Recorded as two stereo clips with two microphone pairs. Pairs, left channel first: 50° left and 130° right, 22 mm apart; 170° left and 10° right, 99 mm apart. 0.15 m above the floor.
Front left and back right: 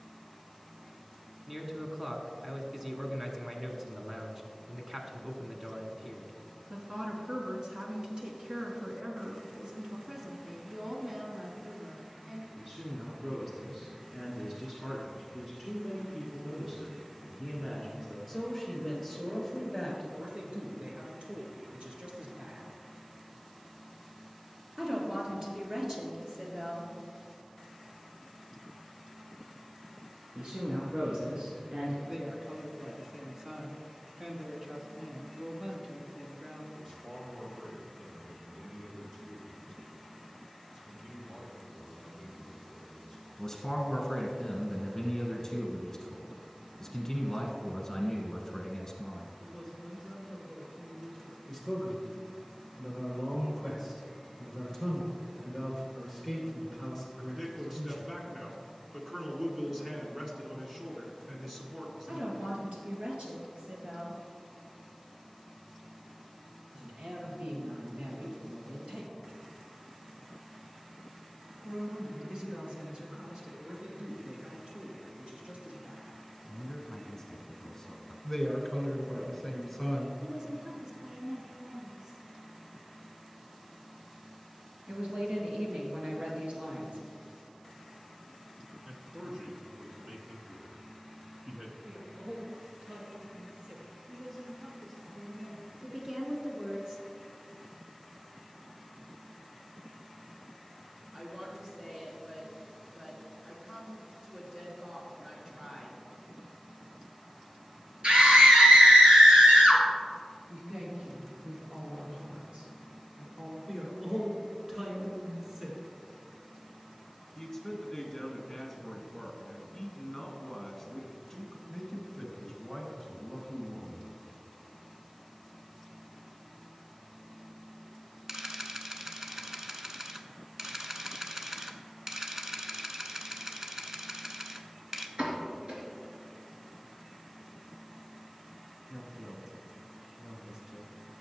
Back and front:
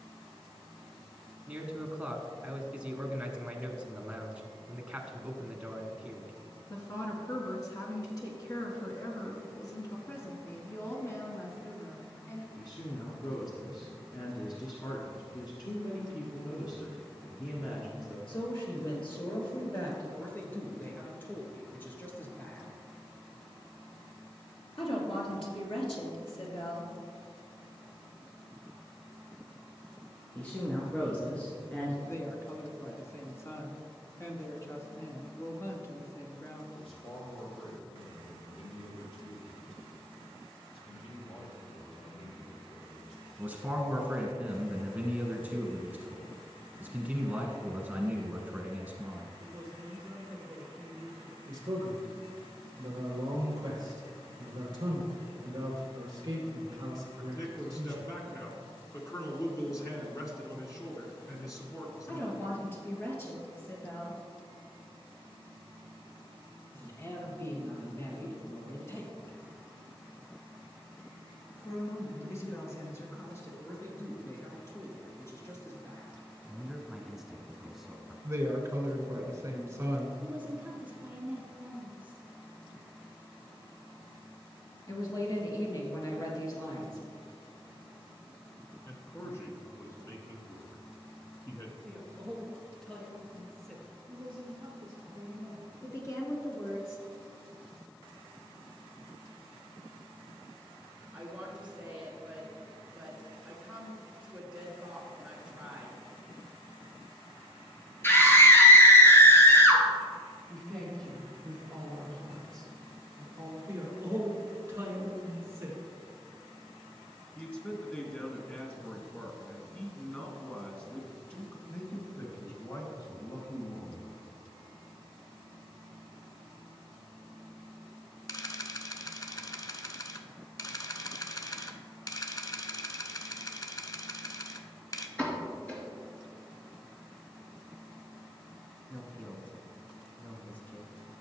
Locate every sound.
1.5 s a man speaking: 70° right, 1.1 m
6.7 s a woman speaking: 165° right, 1.8 m
10.1 s a woman speaking: 170° left, 1.2 m
12.6 s a woman speaking: 160° left, 1.5 m
18.3 s a woman speaking: 145° left, 3 m
20.2 s a man speaking: 120° right, 2.0 m
24.8 s a woman speaking: 170° left, 2.5 m
30.4 s a woman speaking: 120° right, 1.5 m
32.0 s a woman speaking: 170° right, 1.1 m
36.8 s a man speaking: 175° left, 3 m
43.4 s a man speaking: 40° left, 1.6 m
49.4 s a man speaking: 55° right, 2.5 m
51.5 s a man speaking: 55° right, 3 m
57.4 s a man speaking: 165° left, 1.8 m
62.1 s a woman speaking: 125° right, 3 m
66.7 s a man speaking: 130° right, 3 m
71.7 s a woman speaking: 145° right, 2.0 m
73.6 s a man speaking: 135° right, 2.5 m
76.5 s a man speaking: 75° left, 1.1 m
78.2 s a woman speaking: 30° right, 1.4 m
80.2 s a woman speaking: 75° right, 1.5 m
84.9 s a woman speaking: 145° right, 2.5 m
88.8 s a man speaking: 145° right, 1.3 m
91.8 s a man speaking: 105° right, 2 m
94.1 s a woman speaking: 45° right, 1.5 m
95.8 s a woman speaking: straight behind, 1.7 m
101.1 s a woman speaking: 85° right, 1.8 m
108.0 s a scream: 125° right, 2.5 m
110.5 s a woman speaking: 105° right, 3 m
113.7 s a man speaking: 65° right, 2 m
117.3 s a man speaking: 115° left, 2.0 m
121.7 s a man speaking: 135° left, 2.5 m
128.3 s a camera shutter: 170° left, 0.7 m
135.2 s a pop: 120° right, 3 m
138.9 s a man speaking: 145° right, 1.1 m